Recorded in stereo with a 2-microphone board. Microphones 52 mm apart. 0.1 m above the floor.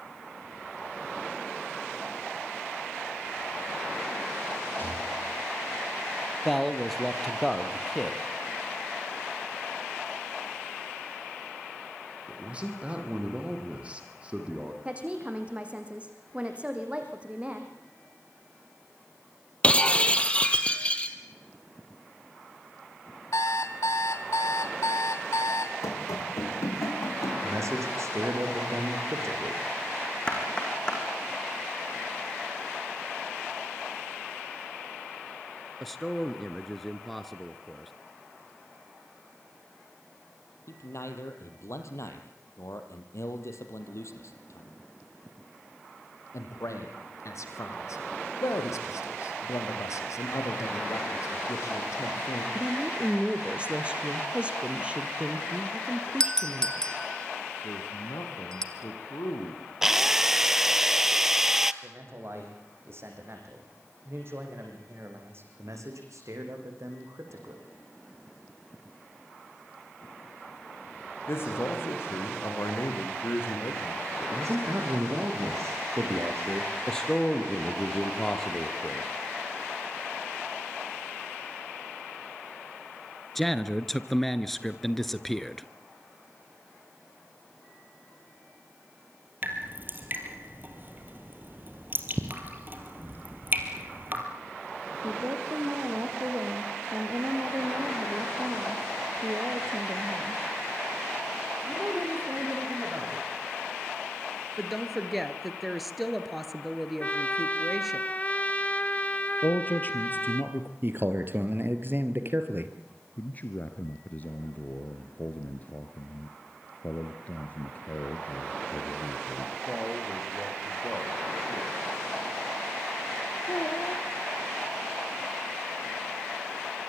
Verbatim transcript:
Bell was left to guard the kid. It wasn't that one at all, miss, said the aunt. Catch me coming to my senses when it's so delightful to be mad. The message stared over him cryptically. A stone image is impossible, of course. Keep neither a blunt knife nor an ill-disciplined looseness. And pray, asked Franz, where are these pistols, blunderbusses, and other deadly weapons with which I attempt fame? But I'm not nervous lest your husband should think you haven't pushed him out. There's nothing to prove. The mental life is sentimental. The enjoyment of inner lands. The message stared up at them cryptically. This is also true of our neighbor, Jersey Lake. Wasn't that one at all, miss? Said the officer. A stone image is impossible, of course. Janitor took the manuscript and disappeared. But don't forget that there is still a possibility of recuperation. All judgments do not require. He colored to him and examined it carefully. Couldn't you wrap him up at his own door and hold him in talking and follow down from the carriage or whatever he did? Paul was left to go.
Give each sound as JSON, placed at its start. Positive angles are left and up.
{"t": 4.8, "sound": "a rattle", "side_deg": 40, "distance_m": 6.5}
{"t": 6.5, "sound": "a man speaking", "side_deg": 5, "distance_m": 2.5}
{"t": 12.3, "sound": "a man speaking", "side_deg": -20, "distance_m": 5.0}
{"t": 14.8, "sound": "a woman speaking", "side_deg": -25, "distance_m": 5.0}
{"t": 19.6, "sound": "breaking glass", "side_deg": 20, "distance_m": 1.8}
{"t": 23.3, "sound": "an alarm clock", "side_deg": 70, "distance_m": 2.5}
{"t": 25.8, "sound": "running footsteps", "side_deg": 85, "distance_m": 6.0}
{"t": 27.4, "sound": "a man speaking", "side_deg": -65, "distance_m": 6.5}
{"t": 30.3, "sound": "knocking", "side_deg": 20, "distance_m": 5.5}
{"t": 35.8, "sound": "a man speaking", "side_deg": 5, "distance_m": 1.3}
{"t": 40.7, "sound": "a man speaking", "side_deg": 65, "distance_m": 3.5}
{"t": 46.3, "sound": "a man speaking", "side_deg": 70, "distance_m": 4.0}
{"t": 52.5, "sound": "a woman speaking", "side_deg": -20, "distance_m": 2.0}
{"t": 56.2, "sound": "a doorbell", "side_deg": 15, "distance_m": 1.8}
{"t": 57.6, "sound": "a man speaking", "side_deg": 70, "distance_m": 4.5}
{"t": 59.8, "sound": "a drill", "side_deg": -10, "distance_m": 0.9}
{"t": 61.8, "sound": "a man speaking", "side_deg": -50, "distance_m": 6.5}
{"t": 65.6, "sound": "a man speaking", "side_deg": -75, "distance_m": 6.5}
{"t": 71.3, "sound": "a man speaking", "side_deg": 50, "distance_m": 6.5}
{"t": 74.2, "sound": "a man speaking", "side_deg": -65, "distance_m": 4.5}
{"t": 76.9, "sound": "a man speaking", "side_deg": 10, "distance_m": 2.5}
{"t": 83.3, "sound": "a man speaking", "side_deg": 5, "distance_m": 1.2}
{"t": 89.4, "sound": "dripping", "side_deg": -40, "distance_m": 3.0}
{"t": 95.0, "sound": "a woman speaking", "side_deg": -50, "distance_m": 2.5}
{"t": 101.6, "sound": "a woman speaking", "side_deg": -45, "distance_m": 7.0}
{"t": 104.6, "sound": "a woman speaking", "side_deg": 0, "distance_m": 2.0}
{"t": 107.0, "sound": "a trumpet", "side_deg": 30, "distance_m": 1.5}
{"t": 109.4, "sound": "a man speaking", "side_deg": 35, "distance_m": 2.0}
{"t": 110.8, "sound": "a man speaking", "side_deg": -45, "distance_m": 2.0}
{"t": 113.2, "sound": "a man speaking", "side_deg": 35, "distance_m": 1.6}
{"t": 119.7, "sound": "a man speaking", "side_deg": 0, "distance_m": 5.5}
{"t": 123.5, "sound": "a child speaking", "side_deg": 50, "distance_m": 2.5}